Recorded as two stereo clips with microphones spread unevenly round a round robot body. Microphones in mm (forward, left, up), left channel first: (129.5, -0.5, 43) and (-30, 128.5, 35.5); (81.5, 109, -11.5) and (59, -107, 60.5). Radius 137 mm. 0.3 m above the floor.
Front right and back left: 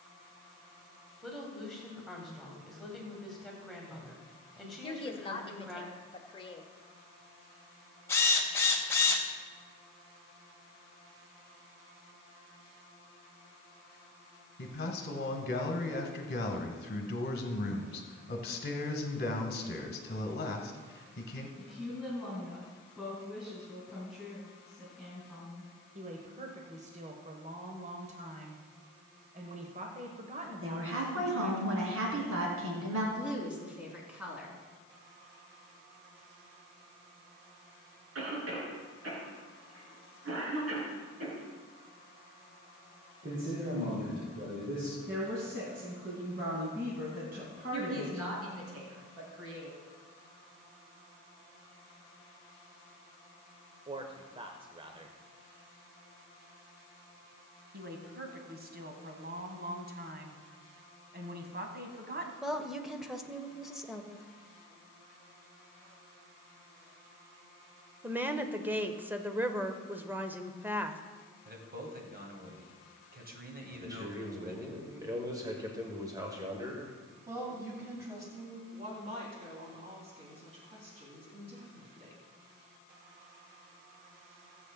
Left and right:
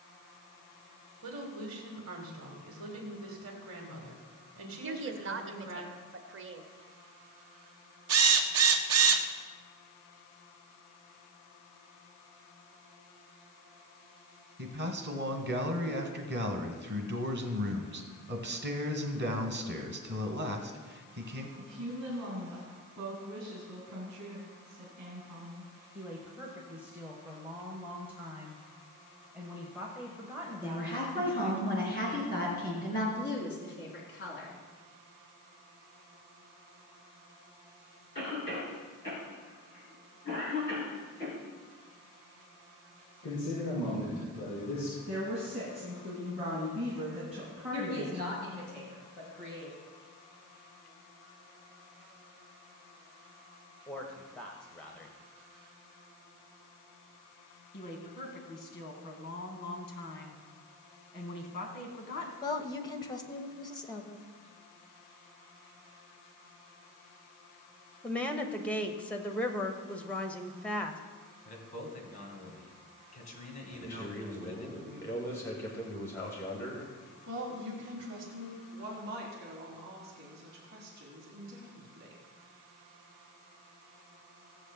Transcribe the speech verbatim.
Little Lucian Armstrong is living with his step-grandmother, and she Here has he is not recorded the immature, gra- but creative. He passed along gallery after gallery, through doors and rooms, upstairs and downstairs, till at last he came. "If you live long enough, both wishes will come true," said Anton. He lay perfectly still for a long, long time. And when he thought they had forgotten They about were him, halfway home when a happy thought came to them. Blue is the favorite color. Consider a moment whether this... There were six, including Brownie Beaver, that took part Here in it. Here he is not imitative, but creative. Or that, rather. He lay perfectly still for a long, long time. And when he thought they had forgotten... Well, you can trust me with Missus Elwood. The man at the gate said the river was rising fast. What if both had gone away? Katerina either was with... Illness had kept him to his house yonder. Well, you can trust me. One might go on asking such questions indefinitely.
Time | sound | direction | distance
1.2 | a woman speaking | 130° right | 2 m
4.8 | a woman speaking | 90° right | 1.1 m
8.1 | a drill | 115° right | 1.1 m
14.6 | a man speaking | 55° right | 1.4 m
21.6 | a woman speaking | 130° right | 4 m
25.9 | a woman speaking | 160° left | 1.4 m
30.6 | a woman speaking | 150° left | 3 m
33.1 | a woman speaking | 55° left | 3 m
38.1 | a cough | 145° left | 5.5 m
43.2 | a man speaking | 90° left | 6 m
45.1 | a woman speaking | 170° right | 2.5 m
47.7 | a woman speaking | 165° left | 4.5 m
53.9 | a man speaking | 120° left | 1.0 m
57.7 | a woman speaking | 105° left | 2 m
62.4 | a woman speaking | 55° left | 1.1 m
68.0 | a woman speaking | 75° left | 1.0 m
71.5 | a man speaking | 115° left | 2.5 m
73.7 | a man speaking | 90° left | 1.6 m
77.3 | a woman speaking | 145° right | 2.5 m
78.7 | a woman speaking | 155° right | 3 m